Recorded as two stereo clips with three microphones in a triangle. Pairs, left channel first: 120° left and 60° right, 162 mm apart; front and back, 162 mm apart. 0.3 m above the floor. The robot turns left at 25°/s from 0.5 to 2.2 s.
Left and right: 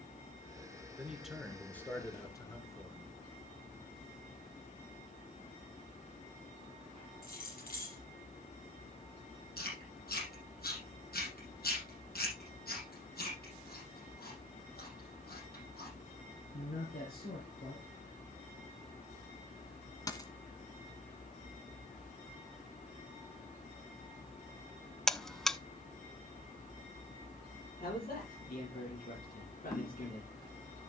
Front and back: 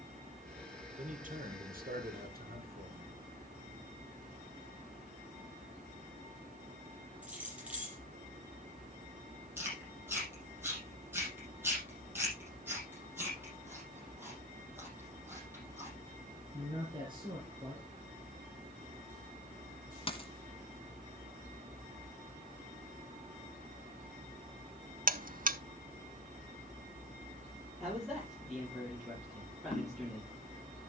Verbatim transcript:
Then he turned and started out to hunt for him. You're not that sort, what? How was that? The Emperor interrupted him. Prime Minister Nid.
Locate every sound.
1.0 s a man speaking: 140° right, 3 m; by 3.1 s 170° right, 3 m
7.2 s keys jangling: 100° left, 7 m
9.6 s chewing: 105° left, 7 m
16.5 s a man speaking: 120° left, 4 m
20.1 s a dropped coin: 55° left, 1.4 m
25.1 s a buzzer: 155° right, 0.5 m
27.8 s a man speaking: 90° left, 9 m
29.7 s knocking: 55° left, 2 m